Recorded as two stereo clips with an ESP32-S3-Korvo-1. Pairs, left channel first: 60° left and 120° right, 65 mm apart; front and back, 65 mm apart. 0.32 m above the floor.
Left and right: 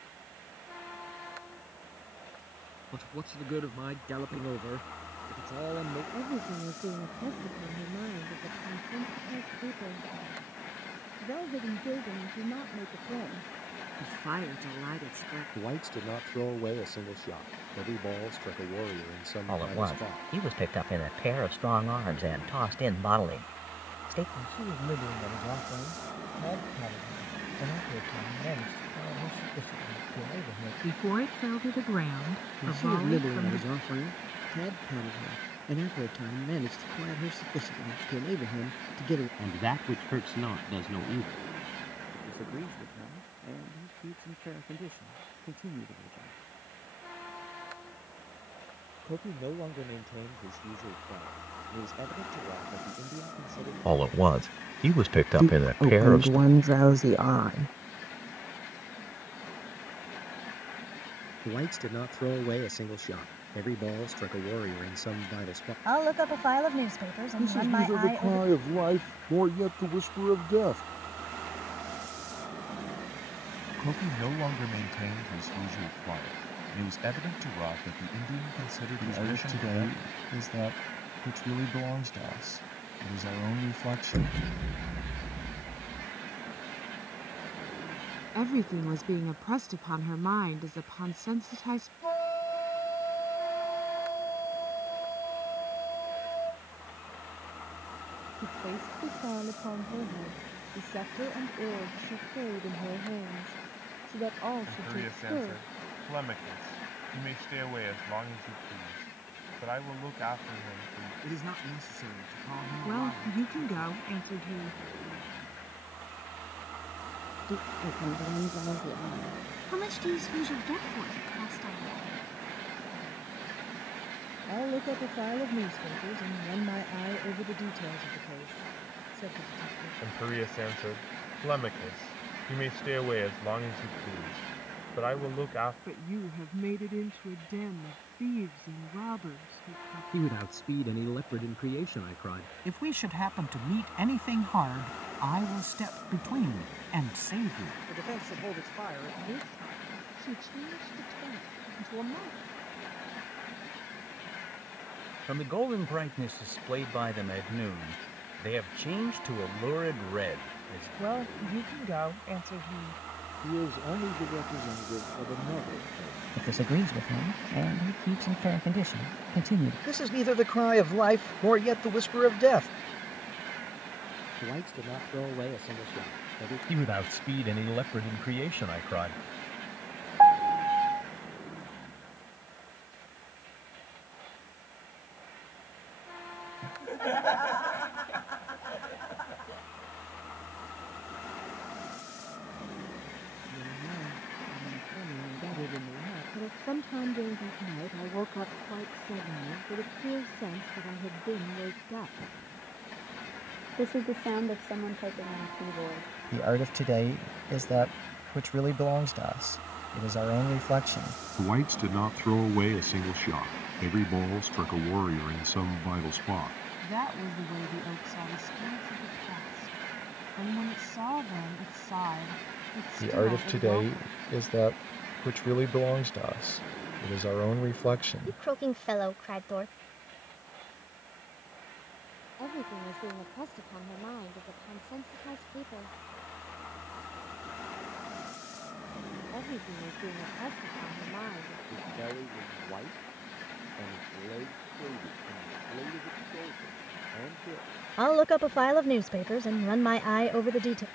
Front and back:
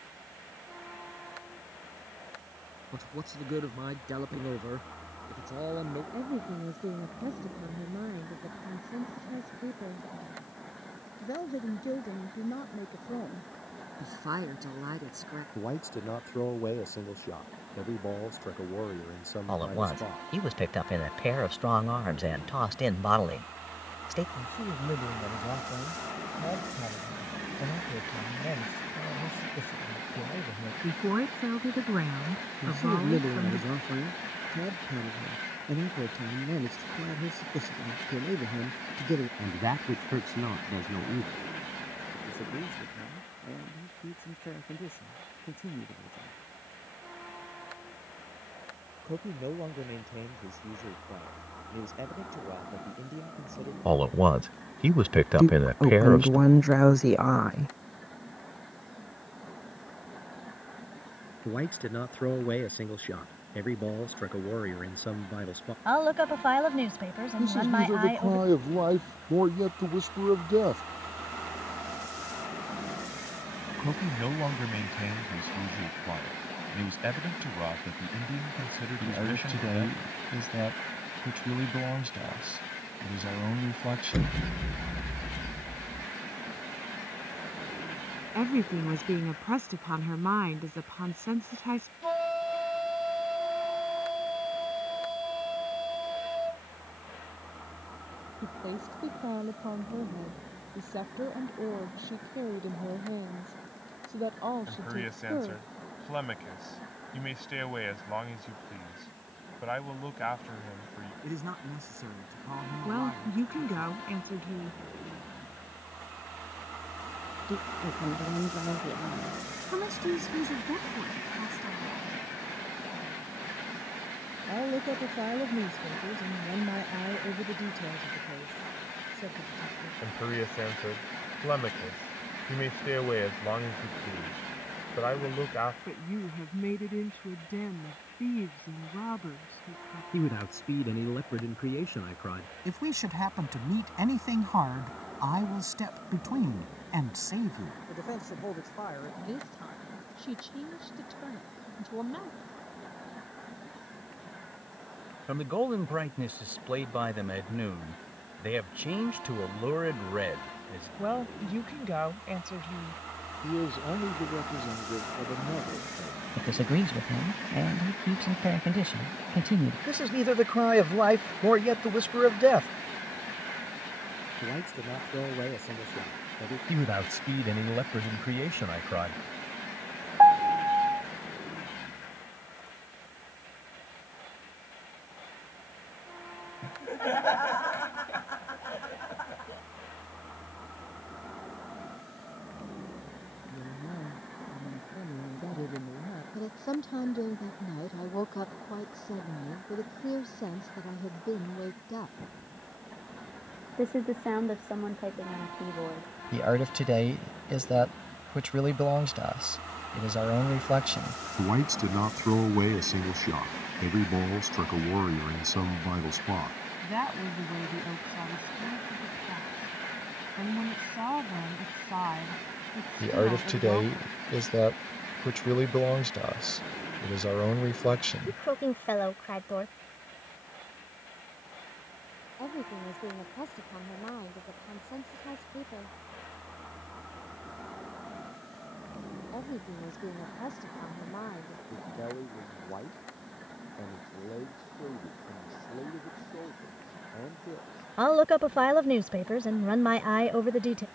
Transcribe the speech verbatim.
But what's the good of my galloping over if it's all on the... Everything is being pressed upon her mind as upon some suppressed paper. Velvet and gilding do not make a frame. The fire delighted Scrap. The Whites did not throw away a single shot. Every ball struck a warrior in some all at once, spot. He was picked up in a pair of strong arms and tossed in bodily. Stately, she was nibbling at his offering. Maud patted him, and after a time managed to smile more sufficiently to enable her. Before it fell to the ground, a she volley was nibbling from at his offering. Tad patted her, and after a time managed to quiet her sufficiently to enable him to get it. And that which hurts not does no evil. Disagrees with him, and his feet's in fair condition. Continue to visit. Koku no longer maintained his usual quiet. It was evident to Rod that the Indian considered... All at once, he was picked up in a pair of... one drowsy eye. The Whites did not throw away a single shot. Every ball struck a warrior in some vital spot. I'll look up a file of newspapers and this run my eye over... This is neither the cry over... of life, nor yet the whisper of death. Koku no longer maintained his usual quiet. It was evident to Rod that the Indian considered his mission today is that which really belongs to us. It is our own reflection. Everything was being impressed upon her mind as upon sensitized... He placed the crown upon her head, the scepter and orb she carried in her hands, so that all should take her. Answered, Telemachus, you may stay away as long as you please, but I will look after him for you. It is not necessary to call him a well, liar. Well, you can go, answered he. Deep opened one drowsy eye. How much do you suppose you'll get for it? Asked Irene. I'll look up a file of newspapers and run my eye over the details of the case, said the detective. And Piraeus answered, Telemachus, you may stay away as long as you please, but I will look after... But you have made it into a den of thieves and robbers, he cried. He would outspeed any leopard in creation, I cried. If we should happen to meet anything hard, I will step between and save you. The defense should hold its fire. This time, she changed the turnip into a magpie. From the golden brightness displayed by them at noon, they have changed to a lurid red. As well, you can go, answered he. He is only the representative of another hope. It disagrees with him, and he keeps in fair condition. Continued. This is neither the cry of life, nor yet the whisper of death. The Whites did not throw away a single shot. Every... He would outspeed any leopard in creation, I cried. Very well. You may tell me I'm better than you have. But at some time during that night, I woke up quite suddenly with a clear sense that I had been waked up. This is the sound of someone typing on a keyboard. The art of today is that which really belongs to us. It is our own reflection. The Whites did not throw away a single shot. Every ball struck a warrior in some vital spot. That was the way the oak saw the spirits of the past. And when it saw them, it sighed. But the art of today is that which really belongs to us. It is our own reflection. You croaking fellow, cried Thorpe. Everything was being impressed upon her mind as upon sensitized paper. Everything was being impressed upon her mind. Its belly was white, and its legs shaded from the slate of its shoulders and hips. I'll look up a file of newspapers and run my eye over the details.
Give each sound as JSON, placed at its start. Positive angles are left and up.
{"t": 2.9, "sound": "a man speaking", "azimuth_deg": 165}
{"t": 6.1, "sound": "a woman speaking", "azimuth_deg": -160}
{"t": 11.2, "sound": "a woman speaking", "azimuth_deg": 10}
{"t": 14.0, "sound": "a woman speaking", "azimuth_deg": -170}
{"t": 15.6, "sound": "a man speaking", "azimuth_deg": 45}
{"t": 19.5, "sound": "a man speaking", "azimuth_deg": -95}
{"t": 24.4, "sound": "a man speaking", "azimuth_deg": 25}
{"t": 30.8, "sound": "a woman speaking", "azimuth_deg": 125}
{"t": 32.6, "sound": "a man speaking", "azimuth_deg": 150}
{"t": 39.4, "sound": "a man speaking", "azimuth_deg": 170}
{"t": 42.1, "sound": "a man speaking", "azimuth_deg": -55}
{"t": 49.0, "sound": "a man speaking", "azimuth_deg": -140}
{"t": 53.9, "sound": "a man speaking", "azimuth_deg": 180}
{"t": 55.4, "sound": "a woman speaking", "azimuth_deg": -90}
{"t": 61.5, "sound": "a man speaking", "azimuth_deg": 65}
{"t": 65.8, "sound": "a woman speaking", "azimuth_deg": -120}
{"t": 67.4, "sound": "a man speaking", "azimuth_deg": -160}
{"t": 73.8, "sound": "a man speaking", "azimuth_deg": -125}
{"t": 79.0, "sound": "a man speaking", "azimuth_deg": -115}
{"t": 84.1, "sound": "an explosion", "azimuth_deg": -80}
{"t": 88.3, "sound": "a woman speaking", "azimuth_deg": -130}
{"t": 92.0, "sound": "a flute", "azimuth_deg": 100}
{"t": 98.4, "sound": "a woman speaking", "azimuth_deg": -160}
{"t": 104.7, "sound": "a man speaking", "azimuth_deg": -85}
{"t": 111.2, "sound": "a man speaking", "azimuth_deg": -140}
{"t": 112.8, "sound": "a woman speaking", "azimuth_deg": 125}
{"t": 117.5, "sound": "a woman speaking", "azimuth_deg": 75}
{"t": 119.7, "sound": "a woman speaking", "azimuth_deg": 145}
{"t": 124.5, "sound": "a woman speaking", "azimuth_deg": -145}
{"t": 130.0, "sound": "a man speaking", "azimuth_deg": -5}
{"t": 135.9, "sound": "a woman speaking", "azimuth_deg": -60}
{"t": 140.1, "sound": "a man speaking", "azimuth_deg": 40}
{"t": 142.7, "sound": "a woman speaking", "azimuth_deg": -170}
{"t": 147.9, "sound": "a man speaking", "azimuth_deg": -30}
{"t": 149.2, "sound": "a woman speaking", "azimuth_deg": -100}
{"t": 155.3, "sound": "a man speaking", "azimuth_deg": -145}
{"t": 161.0, "sound": "a woman speaking", "azimuth_deg": -110}
{"t": 163.4, "sound": "a man speaking", "azimuth_deg": -70}
{"t": 166.4, "sound": "a man speaking", "azimuth_deg": -120}
{"t": 169.9, "sound": "a man speaking", "azimuth_deg": 125}
{"t": 174.4, "sound": "a man speaking", "azimuth_deg": -50}
{"t": 176.7, "sound": "a man speaking", "azimuth_deg": -160}
{"t": 180.2, "sound": "a piano", "azimuth_deg": -140}
{"t": 186.6, "sound": "laughter", "azimuth_deg": 35}
{"t": 193.5, "sound": "a woman speaking", "azimuth_deg": 0}
{"t": 196.3, "sound": "a woman speaking", "azimuth_deg": 5}
{"t": 202.2, "sound": "typing on a keyboard", "azimuth_deg": -105}
{"t": 206.3, "sound": "a man speaking", "azimuth_deg": -110}
{"t": 211.4, "sound": "a man speaking", "azimuth_deg": -175}
{"t": 216.8, "sound": "a woman speaking", "azimuth_deg": -115}
{"t": 223.0, "sound": "a man speaking", "azimuth_deg": 70}
{"t": 228.3, "sound": "a woman speaking", "azimuth_deg": -5}
{"t": 232.4, "sound": "a woman speaking", "azimuth_deg": 35}
{"t": 239.3, "sound": "a woman speaking", "azimuth_deg": 0}
{"t": 241.7, "sound": "a man speaking", "azimuth_deg": -10}
{"t": 248.0, "sound": "a woman speaking", "azimuth_deg": 130}